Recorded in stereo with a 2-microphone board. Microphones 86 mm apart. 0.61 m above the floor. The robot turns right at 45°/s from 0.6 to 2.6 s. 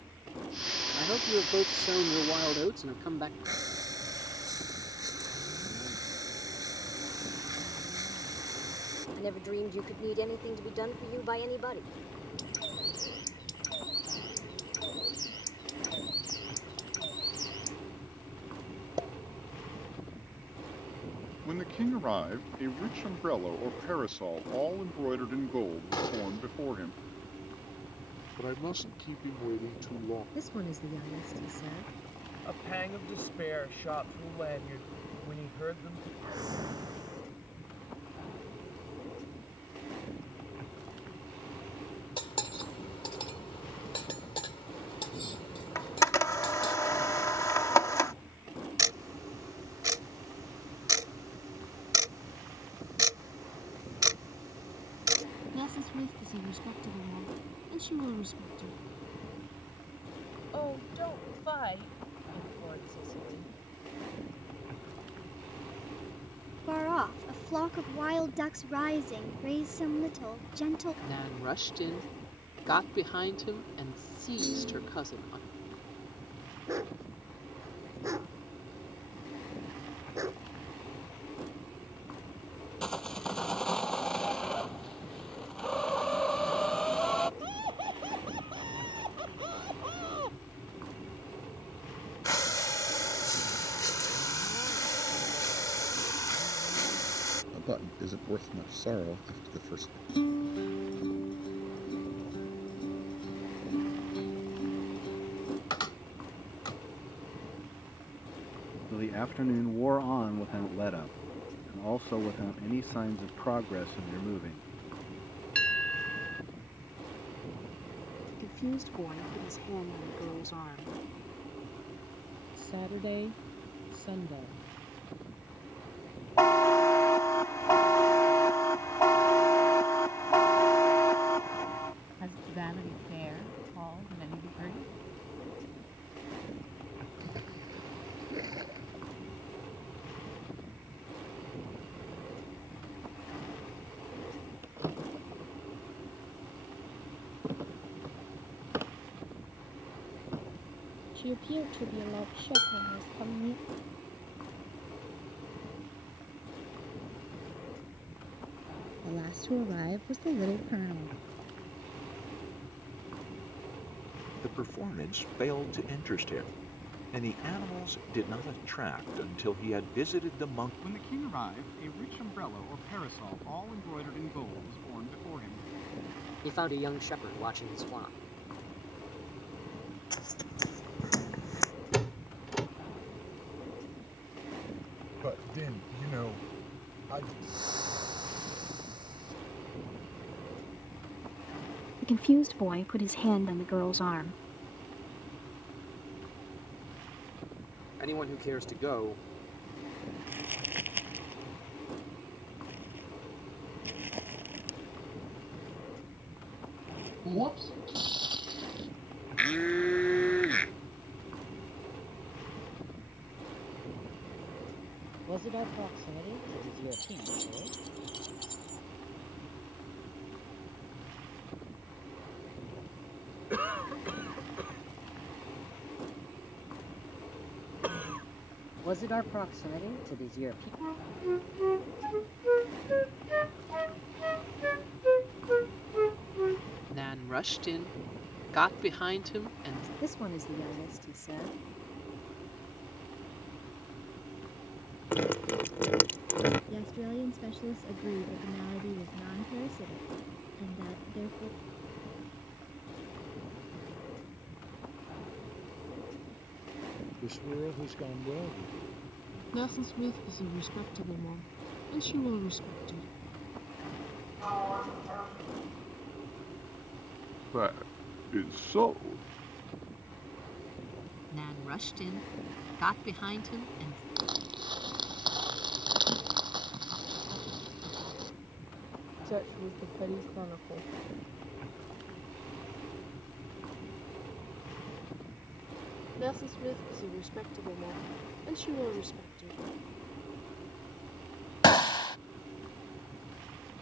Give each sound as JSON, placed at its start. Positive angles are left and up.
{"t": 1.0, "sound": "a man speaking", "azimuth_deg": -140}
{"t": 3.4, "sound": "breathing", "side_deg": -45}
{"t": 9.2, "sound": "a woman speaking", "side_deg": 45}
{"t": 12.4, "sound": "a bird", "side_deg": 55}
{"t": 19.0, "sound": "a pop", "side_deg": -55}
{"t": 21.4, "sound": "a man speaking", "side_deg": -10}
{"t": 25.9, "sound": "a gunshot", "side_deg": 55}
{"t": 28.4, "sound": "a man speaking", "side_deg": 55}
{"t": 30.4, "sound": "a woman speaking", "side_deg": 40}
{"t": 32.5, "sound": "a woman speaking", "side_deg": 25}
{"t": 36.2, "sound": "a whoosh", "side_deg": -50}
{"t": 42.2, "sound": "cutlery clinking", "side_deg": 75}
{"t": 45.8, "sound": "a camera shutter", "side_deg": 35}
{"t": 48.8, "sound": "ticking", "side_deg": -45}
{"t": 55.5, "sound": "a woman speaking", "side_deg": -85}
{"t": 60.5, "sound": "a woman speaking", "side_deg": 65}
{"t": 66.7, "sound": "a woman speaking", "side_deg": -5}
{"t": 71.0, "sound": "a woman speaking", "side_deg": 55}
{"t": 74.4, "sound": "a clunk", "side_deg": -65}
{"t": 76.7, "sound": "a dog barking", "side_deg": -35}
{"t": 82.8, "sound": "sawing", "side_deg": 10}
{"t": 87.4, "sound": "laughter", "side_deg": -70}
{"t": 92.2, "sound": "breathing", "side_deg": 40}
{"t": 97.5, "sound": "a man speaking", "side_deg": -45}
{"t": 100.1, "sound": "a guitar", "side_deg": 65}
{"t": 105.7, "sound": "a cupboard door", "side_deg": 55}
{"t": 108.9, "sound": "a man speaking", "side_deg": 20}
{"t": 115.5, "sound": "a bell", "side_deg": 10}
{"t": 118.3, "sound": "a woman speaking", "side_deg": 35}
{"t": 122.6, "sound": "a woman speaking", "side_deg": -70}
{"t": 126.4, "sound": "a buzzer", "side_deg": 35}
{"t": 132.2, "sound": "a woman speaking", "side_deg": -15}
{"t": 137.2, "sound": "a splash", "side_deg": -50}
{"t": 144.6, "sound": "a drawer", "side_deg": -30}
{"t": 151.2, "sound": "a woman speaking", "side_deg": -60}
{"t": 152.6, "sound": "dishes clattering", "side_deg": 70}
{"t": 159.0, "sound": "a woman speaking", "side_deg": -60}
{"t": 164.4, "sound": "a man speaking", "side_deg": 25}
{"t": 170.8, "sound": "a man speaking", "side_deg": 20}
{"t": 176.4, "sound": "a man speaking", "side_deg": 45}
{"t": 180.1, "sound": "footsteps", "side_deg": 55}
{"t": 181.9, "sound": "a door slam", "side_deg": 5}
{"t": 185.2, "sound": "a man speaking", "side_deg": -35}
{"t": 187.4, "sound": "a splash", "side_deg": -60}
{"t": 192.0, "sound": "a woman speaking", "side_deg": 20}
{"t": 198.0, "sound": "a man speaking", "side_deg": 40}
{"t": 200.3, "sound": "crumpling", "side_deg": -25}
{"t": 207.2, "sound": "breaking glass", "side_deg": -65}
{"t": 209.4, "sound": "a blender", "side_deg": 15}
{"t": 215.3, "sound": "a man speaking", "side_deg": -70}
{"t": 216.9, "sound": "keys jangling", "side_deg": 80}
{"t": 223.5, "sound": "a cough", "side_deg": -20}
{"t": 228.8, "sound": "a man speaking", "side_deg": 40}
{"t": 230.8, "sound": "a flute", "side_deg": -15}
{"t": 236.9, "sound": "a woman speaking", "side_deg": 5}
{"t": 240.0, "sound": "a woman speaking", "side_deg": 35}
{"t": 245.1, "sound": "dripping", "side_deg": 25}
{"t": 246.7, "sound": "a woman speaking", "side_deg": -5}
{"t": 257.2, "sound": "a man speaking", "side_deg": -5}
{"t": 259.5, "sound": "a woman speaking", "side_deg": 85}
{"t": 264.4, "sound": "a sliding door", "side_deg": -5}
{"t": 267.5, "sound": "a man speaking", "side_deg": -25}
{"t": 271.3, "sound": "a woman speaking", "side_deg": 10}
{"t": 274.2, "sound": "crushing", "side_deg": -65}
{"t": 279.2, "sound": "a woman speaking", "side_deg": -55}
{"t": 286.2, "sound": "a woman speaking", "side_deg": -15}
{"t": 291.6, "sound": "a gunshot", "side_deg": 60}